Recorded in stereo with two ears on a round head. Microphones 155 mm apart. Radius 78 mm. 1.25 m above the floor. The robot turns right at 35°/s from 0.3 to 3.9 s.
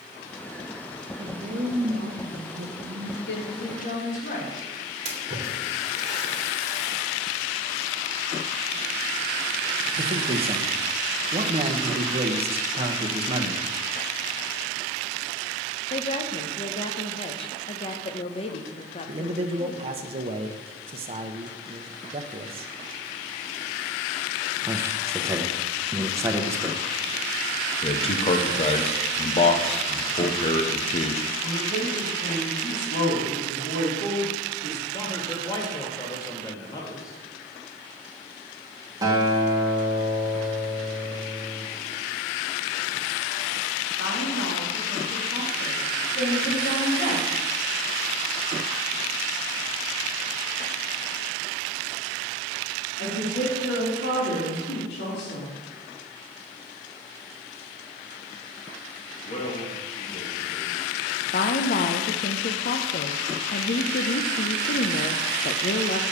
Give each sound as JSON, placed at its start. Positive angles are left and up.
{"t": 1.2, "sound": "a woman speaking", "azimuth_deg": -150, "distance_m": 1.0}
{"t": 3.3, "sound": "a woman speaking", "side_deg": 70, "distance_m": 2.0}
{"t": 5.0, "sound": "a splash", "side_deg": -40, "distance_m": 2.0}
{"t": 10.0, "sound": "a man speaking", "side_deg": -35, "distance_m": 0.9}
{"t": 15.9, "sound": "a woman speaking", "side_deg": 35, "distance_m": 0.9}
{"t": 19.1, "sound": "a man speaking", "side_deg": -35, "distance_m": 0.7}
{"t": 24.7, "sound": "a man speaking", "side_deg": -15, "distance_m": 0.7}
{"t": 27.8, "sound": "a man speaking", "side_deg": 35, "distance_m": 0.7}
{"t": 31.4, "sound": "a man speaking", "side_deg": 45, "distance_m": 3.0}
{"t": 34.9, "sound": "a man speaking", "side_deg": 20, "distance_m": 1.3}
{"t": 39.0, "sound": "a guitar", "side_deg": -20, "distance_m": 1.7}
{"t": 44.0, "sound": "a woman speaking", "side_deg": 85, "distance_m": 2.0}
{"t": 46.1, "sound": "a woman speaking", "side_deg": 40, "distance_m": 3.5}
{"t": 53.0, "sound": "a woman speaking", "side_deg": 80, "distance_m": 2.5}
{"t": 59.2, "sound": "a man speaking", "side_deg": 40, "distance_m": 1.8}
{"t": 61.3, "sound": "a woman speaking", "side_deg": 50, "distance_m": 0.6}